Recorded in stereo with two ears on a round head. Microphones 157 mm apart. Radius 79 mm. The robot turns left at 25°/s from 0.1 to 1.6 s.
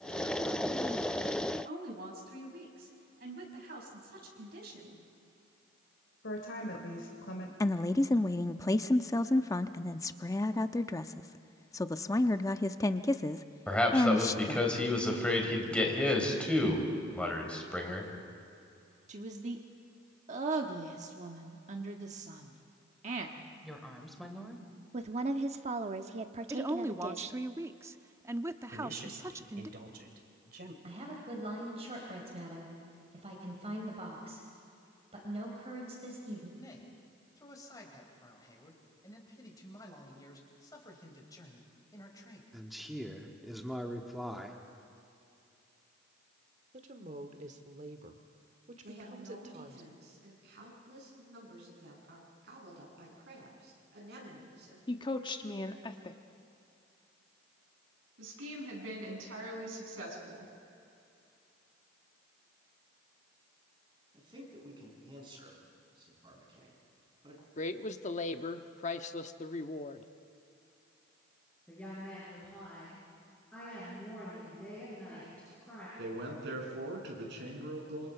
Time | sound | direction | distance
1.5 | a woman speaking | 50° right (ahead or behind) | 5 m
6.2 | a woman speaking | 70° left (ahead or behind) | 2 m
7.6 | a woman speaking | 15° left (ahead or behind) | 0.6 m
13.7 | a man speaking | 5° left (ahead or behind) | 3.5 m
19.1 | a woman speaking | 40° right (ahead or behind) | 1.2 m
23.6 | a woman speaking | centre (ahead or behind) | 2.5 m
24.9 | a woman speaking | 35° right (ahead or behind) | 0.9 m
26.5 | a woman speaking | 15° right (ahead or behind) | 0.7 m
28.7 | a woman speaking | 55° right (ahead or behind) | 3 m
30.8 | a woman speaking | 35° right (ahead or behind) | 3.5 m
36.6 | a man speaking | 20° left (ahead or behind) | 3.5 m
42.5 | a man speaking | centre (ahead or behind) | 1.5 m
46.7 | a woman speaking | 40° right (ahead or behind) | 1.5 m
48.8 | a woman speaking | 60° right (ahead or behind) | 7 m
54.9 | a woman speaking | 25° left (ahead or behind) | 1.1 m
58.2 | a woman speaking | 80° right | 6.5 m
64.1 | a man speaking | 25° right (ahead or behind) | 7 m
67.6 | a woman speaking | 40° left (ahead or behind) | 1.0 m
71.7 | a woman speaking | 10° left (ahead or behind) | 8 m
76.0 | a man speaking | 65° right (ahead or behind) | 6.5 m